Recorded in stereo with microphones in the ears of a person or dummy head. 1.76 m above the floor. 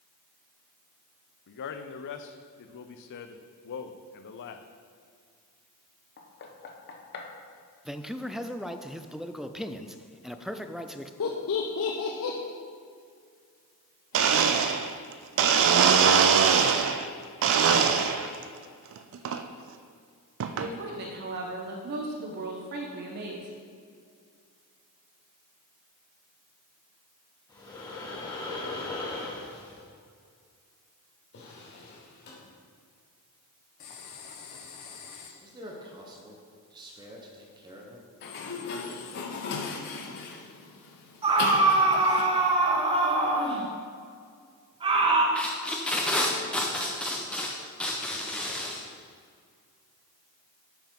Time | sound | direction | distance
1.5 | a man speaking | 60° left (ahead or behind) | 0.7 m
6.2 | knocking | 55° left (ahead or behind) | 1.1 m
7.8 | a man speaking | centre (ahead or behind) | 0.5 m
11.2 | laughter | 70° left (ahead or behind) | 0.8 m
14.1 | a blender | 65° right (ahead or behind) | 0.5 m
20.6 | a woman speaking | 40° right (ahead or behind) | 0.9 m
27.5 | breathing | 20° left (ahead or behind) | 1.8 m
31.3 | a drawer | 60° left (ahead or behind) | 3 m
33.8 | boiling | 35° left (ahead or behind) | 0.9 m
35.4 | a man speaking | 20° right (ahead or behind) | 1.2 m
38.2 | a sliding door | 55° left (ahead or behind) | 1.3 m
41.2 | a scream | 25° right (ahead or behind) | 1.4 m
45.4 | tape being pulled | 5° left (ahead or behind) | 0.9 m